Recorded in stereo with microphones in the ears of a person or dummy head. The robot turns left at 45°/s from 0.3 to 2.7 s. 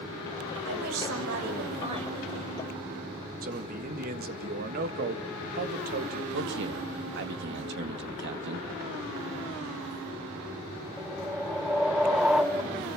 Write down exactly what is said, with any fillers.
I wish somebody would find me. Some of the Indians of the Orinoco held the totem. Look here, I began turning to the captain.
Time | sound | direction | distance
0.7 | a woman speaking | 90° right | 5.5 m
3.4 | a man speaking | 45° right (ahead or behind) | 1.8 m
6.3 | a man speaking | 60° right (ahead or behind) | 2.5 m
11.0 | a whoosh | 5° right (ahead or behind) | 1.0 m